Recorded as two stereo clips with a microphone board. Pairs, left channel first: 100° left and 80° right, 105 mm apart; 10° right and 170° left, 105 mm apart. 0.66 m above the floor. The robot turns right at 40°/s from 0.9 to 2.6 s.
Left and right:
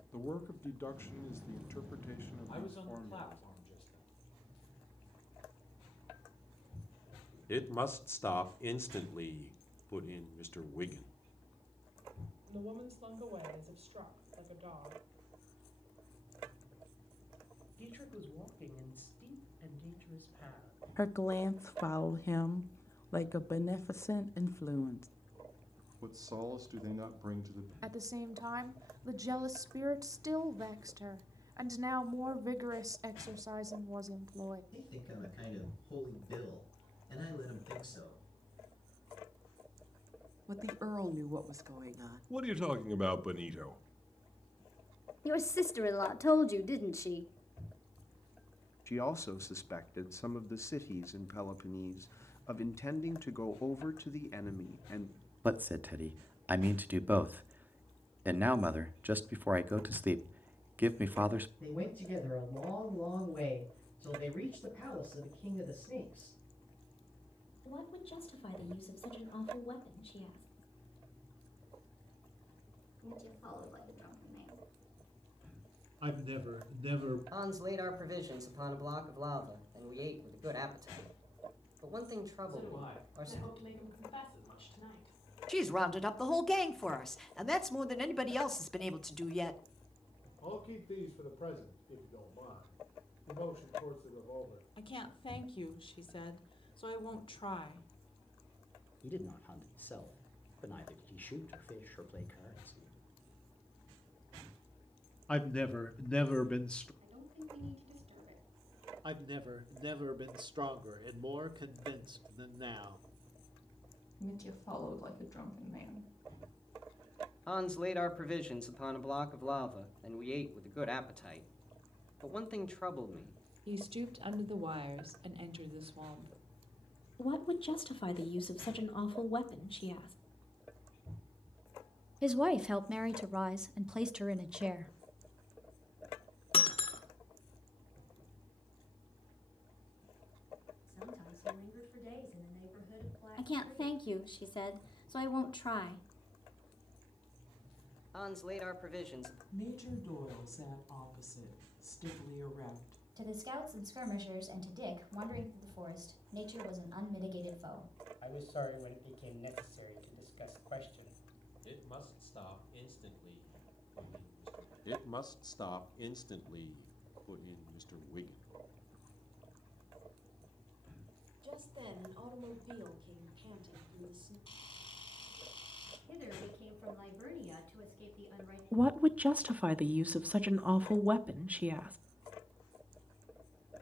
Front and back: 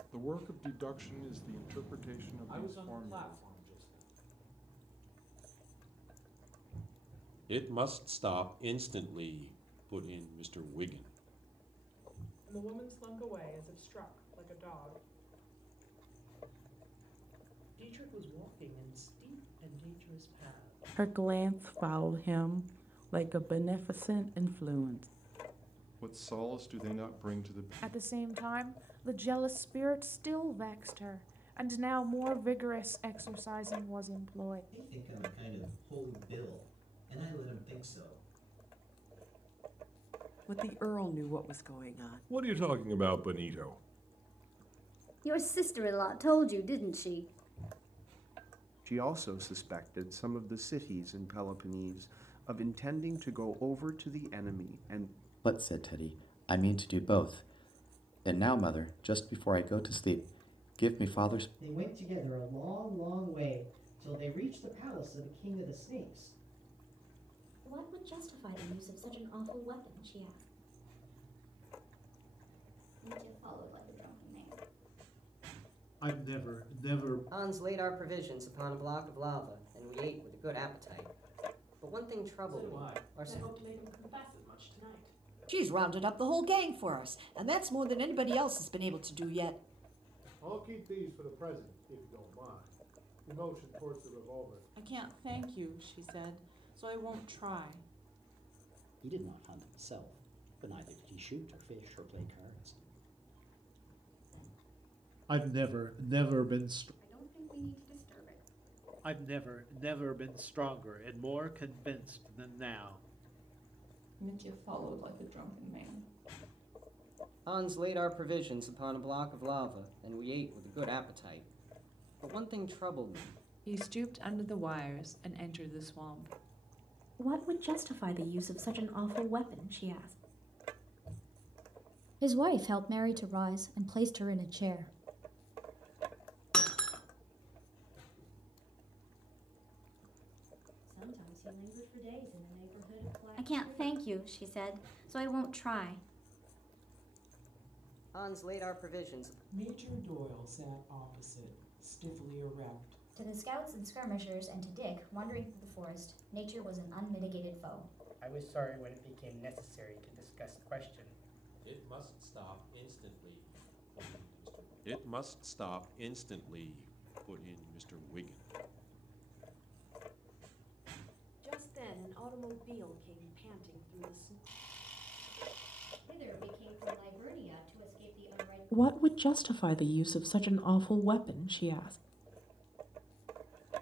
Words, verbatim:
The work of deduction is the interpretation of I was on formula. The platform just now. It must stop instantly, put in Mister Wiggin. And the woman slunk away as if struck, like a dog. Dietrich was walking in steep and dangerous paths. Her glance followed him like a beneficent influence. What solace do they not bring to the... At the same time, the jealous spirit still vexed her, and now more vigorous exercising was employed. They think I'm a kind of holy Bill, and I let him think so. But the Earl knew what was going on. What are you talking about, Benito? Your sister-in-law told you, didn't she? She also suspected some of the cities in Peloponnese of intending to go over to the enemy and... But, said Teddy, I mean to do both. And now, Mother, just before I go to sleep, give me Father's... They went together a long, long way, till they reached the palace of the King of the Snakes. What would justify the use of such an awful weapon, she asked. Mitya followed like a drunken man. I've never, never... Hans laid our provisions upon a block of lava, and we ate with a good appetite. But one thing troubled me. I hope to make him confess as much tonight. She's rounded up the whole gang for us, and that's more than anybody else has been able to do yet. I'll keep these for the present, if you don't mind. He motioned towards the revolver. I can't thank you, she said, so I won't try. He did not hunt himself, but neither did he shoot or fish or play cards. I've never, never been... St I don't think we need to disturb it. I've never, never been stronger and more convinced than now. Mitya followed like a drunken man. Hans laid our provisions upon a block of lava, and we ate with a good appetite. But one thing troubled me. He stooped under the wires and entered the swamp. What would justify the use of such an awful weapon, she asked. His wife helped Mary to rise and placed her in a chair. Sometimes he lingered for days in the neighborhood of Black I can't thank you, she said, so I won't try. Hans laid our provisions. Major Doyle sat opposite, stiffly erect. To the scouts and skirmishers and to Dick, wandering through the forest, nature was an unmitigated foe. I was sorry when it became necessary to discuss the question. It must stop instantly. It must stop instantly, put in Mister Wiggin. Just then, an automobile came panting through the snow. Hither we came from Liburnia to escape the unrighteous... What would justify the use of such an awful weapon, she asked.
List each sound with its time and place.
0.1 s a man speaking: 75° left, 1.0 m; by 3.4 s 140° left, 1.0 m
2.5 s a man speaking: 125° left, 1.7 m; by 4.0 s 130° left, 1.7 m
7.5 s a man speaking: 165° left, 1.0 m
12.5 s a woman speaking: 90° right, 2.5 m
17.8 s a woman speaking: 175° left, 2.5 m
21.0 s a woman speaking: 115° left, 0.5 m
26.0 s a man speaking: 105° right, 1.0 m
27.8 s a woman speaking: 125° right, 0.7 m
34.7 s a man speaking: 150° left, 7 m
40.5 s a woman speaking: 65° right, 0.7 m
42.3 s a man speaking: 145° right, 0.6 m
45.2 s a woman speaking: 45° left, 0.9 m
48.9 s a man speaking: 130° left, 0.6 m
55.4 s a man speaking: 10° right, 0.7 m
61.6 s a man speaking: 175° left, 5.5 m
67.7 s a woman speaking: 125° left, 3.5 m
73.0 s a woman speaking: 165° left, 7.5 m
76.0 s a man speaking: 60° right, 1.8 m
77.3 s a man speaking: 135° right, 2 m
82.5 s a woman speaking: 130° left, 4 m
85.5 s a woman speaking: 175° right, 0.9 m
90.4 s a man speaking: 110° left, 1.6 m
94.8 s a woman speaking: 130° left, 1.3 m
99.0 s a man speaking: 170° left, 1.4 m
105.3 s a man speaking: 175° left, 0.8 m
107.0 s a woman speaking: 85° right, 3.5 m
109.0 s a man speaking: 115° right, 1.1 m
114.2 s a woman speaking: 160° left, 3.5 m
117.5 s a man speaking: 175° left, 1.0 m
123.7 s a woman speaking: 100° right, 1.2 m
127.2 s a woman speaking: 105° left, 1.3 m
132.2 s a woman speaking: 160° right, 0.8 m
136.5 s breaking glass: 70° left, 1.4 m
140.9 s a woman speaking: 170° left, 6 m
143.4 s a woman speaking: 70° left, 1.2 m
148.1 s a man speaking: 20° left, 1.1 m
149.5 s a woman speaking: 165° left, 3.5 m
153.2 s a woman speaking: 130° right, 3.5 m
158.2 s a man speaking: 85° left, 3.5 m
161.6 s a man speaking: 130° left, 3 m
164.8 s a man speaking: 75° left, 0.6 m
171.4 s a woman speaking: 115° right, 2.5 m
174.5 s a camera shutter: 65° left, 2 m
176.1 s a woman speaking: 175° left, 7 m
178.7 s a woman speaking: 10° right, 0.6 m